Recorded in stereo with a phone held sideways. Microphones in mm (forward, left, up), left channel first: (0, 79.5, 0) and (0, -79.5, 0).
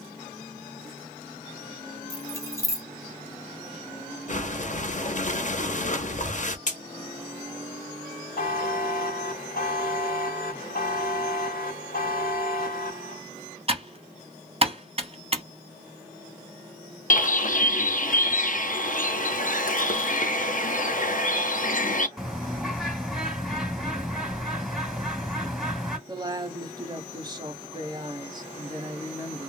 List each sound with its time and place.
2.1 s keys jangling: 20° left (ahead or behind), 0.7 m
4.3 s breathing: 50° left (ahead or behind), 0.6 m
6.7 s a crack: 50° left (ahead or behind), 0.8 m
8.4 s a buzzer: 70° left (ahead or behind), 0.7 m
13.7 s typing on a keyboard: 40° right (ahead or behind), 0.9 m
17.1 s a bird: 55° left (ahead or behind), 0.6 m
22.2 s a bird: centre (ahead or behind), 1.8 m
26.1 s a woman speaking: 25° right (ahead or behind), 1.0 m